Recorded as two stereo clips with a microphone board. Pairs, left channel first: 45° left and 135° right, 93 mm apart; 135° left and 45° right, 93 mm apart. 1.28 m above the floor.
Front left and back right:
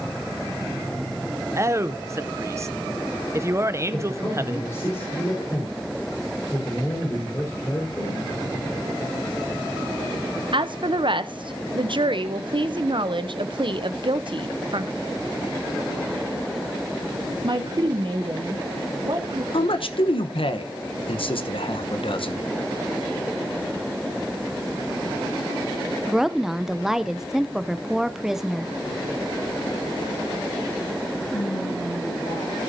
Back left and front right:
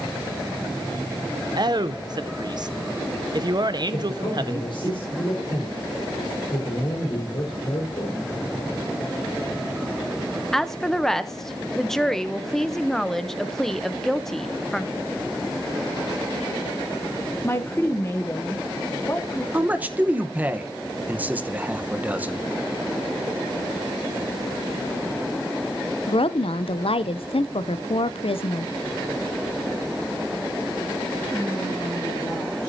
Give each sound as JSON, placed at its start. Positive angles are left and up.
{"t": 1.6, "sound": "a man speaking", "azimuth_deg": -80, "distance_m": 0.6}
{"t": 3.9, "sound": "a man speaking", "azimuth_deg": 105, "distance_m": 4.0}
{"t": 10.5, "sound": "a woman speaking", "azimuth_deg": -140, "distance_m": 0.7}
{"t": 17.4, "sound": "a woman speaking", "azimuth_deg": -165, "distance_m": 1.0}
{"t": 19.5, "sound": "a man speaking", "azimuth_deg": 30, "distance_m": 0.9}
{"t": 26.1, "sound": "a woman speaking", "azimuth_deg": 140, "distance_m": 0.5}
{"t": 31.3, "sound": "a woman speaking", "azimuth_deg": 60, "distance_m": 9.5}